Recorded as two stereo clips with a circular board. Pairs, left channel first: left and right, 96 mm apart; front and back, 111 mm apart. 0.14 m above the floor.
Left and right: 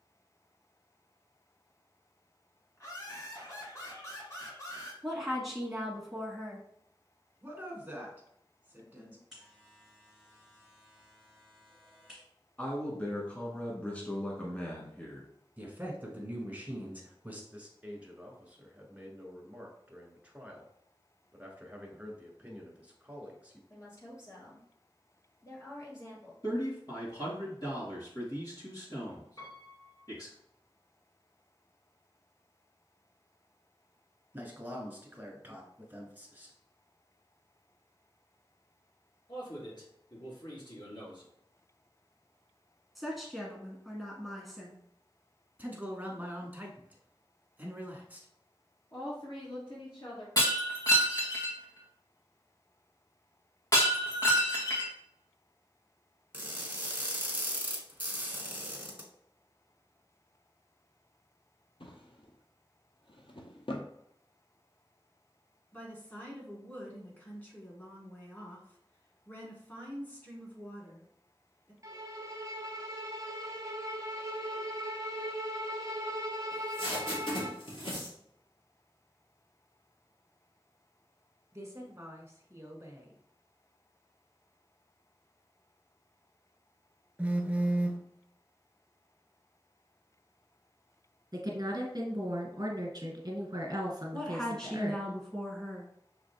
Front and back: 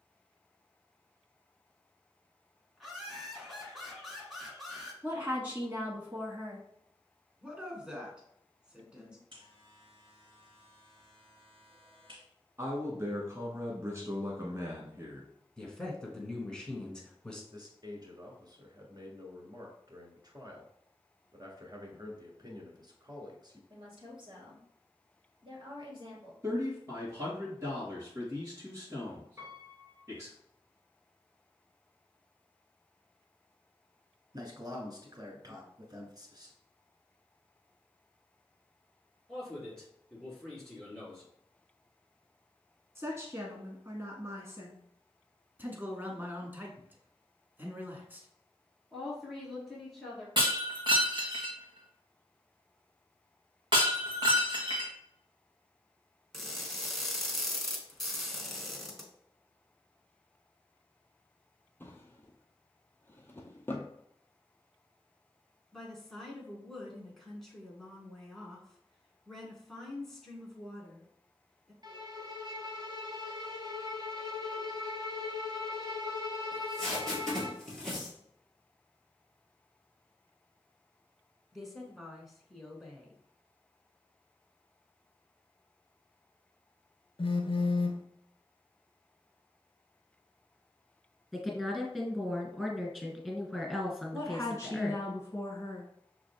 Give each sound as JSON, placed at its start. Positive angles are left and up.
{"t": 2.8, "sound": "laughter", "azimuth_deg": 95, "distance_m": 1.9}
{"t": 5.0, "sound": "a woman speaking", "azimuth_deg": -170, "distance_m": 1.0}
{"t": 7.4, "sound": "a woman speaking", "azimuth_deg": -115, "distance_m": 1.5}
{"t": 9.3, "sound": "a buzzer", "azimuth_deg": -175, "distance_m": 2.5}
{"t": 12.6, "sound": "a man speaking", "azimuth_deg": 150, "distance_m": 1.2}
{"t": 15.6, "sound": "a man speaking", "azimuth_deg": -65, "distance_m": 1.2}
{"t": 17.5, "sound": "a man speaking", "azimuth_deg": -160, "distance_m": 1.4}
{"t": 23.7, "sound": "a woman speaking", "azimuth_deg": 145, "distance_m": 2.5}
{"t": 26.4, "sound": "a man speaking", "azimuth_deg": 120, "distance_m": 2.5}
{"t": 29.4, "sound": "a piano", "azimuth_deg": 120, "distance_m": 3.0}
{"t": 34.3, "sound": "a man speaking", "azimuth_deg": -150, "distance_m": 1.5}
{"t": 39.3, "sound": "a man speaking", "azimuth_deg": 85, "distance_m": 2.5}
{"t": 43.0, "sound": "a woman speaking", "azimuth_deg": 180, "distance_m": 1.2}
{"t": 45.6, "sound": "a man speaking", "azimuth_deg": -135, "distance_m": 1.1}
{"t": 48.9, "sound": "a woman speaking", "azimuth_deg": 90, "distance_m": 2.5}
{"t": 50.4, "sound": "breaking glass", "azimuth_deg": 140, "distance_m": 1.8}
{"t": 56.3, "sound": "crushing", "azimuth_deg": -80, "distance_m": 1.4}
{"t": 61.8, "sound": "a drawer", "azimuth_deg": 70, "distance_m": 0.9}
{"t": 65.7, "sound": "a woman speaking", "azimuth_deg": 80, "distance_m": 1.5}
{"t": 71.8, "sound": "a violin", "azimuth_deg": -135, "distance_m": 0.8}
{"t": 76.5, "sound": "tape being pulled", "azimuth_deg": 85, "distance_m": 3.0}
{"t": 81.5, "sound": "a woman speaking", "azimuth_deg": -90, "distance_m": 1.1}
{"t": 87.2, "sound": "a phone buzzing", "azimuth_deg": -15, "distance_m": 0.6}
{"t": 91.3, "sound": "a woman speaking", "azimuth_deg": -95, "distance_m": 1.8}
{"t": 94.1, "sound": "a woman speaking", "azimuth_deg": 10, "distance_m": 1.6}